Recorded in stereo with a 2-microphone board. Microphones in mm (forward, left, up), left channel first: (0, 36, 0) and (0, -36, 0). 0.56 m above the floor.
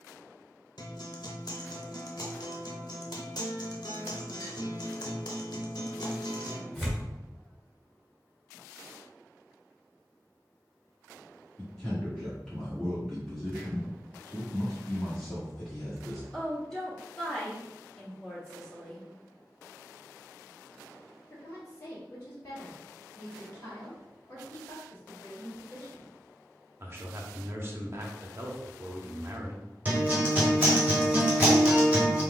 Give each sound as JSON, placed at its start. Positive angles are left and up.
{"t": 0.8, "sound": "a guitar", "side_deg": 70, "distance_m": 0.7}
{"t": 6.8, "sound": "tearing paper", "side_deg": 0, "distance_m": 1.8}
{"t": 11.6, "sound": "a man speaking", "side_deg": 10, "distance_m": 1.4}
{"t": 16.3, "sound": "a woman speaking", "side_deg": 10, "distance_m": 1.0}
{"t": 21.3, "sound": "a woman speaking", "side_deg": 35, "distance_m": 1.4}
{"t": 26.8, "sound": "a man speaking", "side_deg": -30, "distance_m": 0.7}
{"t": 29.9, "sound": "a guitar", "side_deg": -20, "distance_m": 1.2}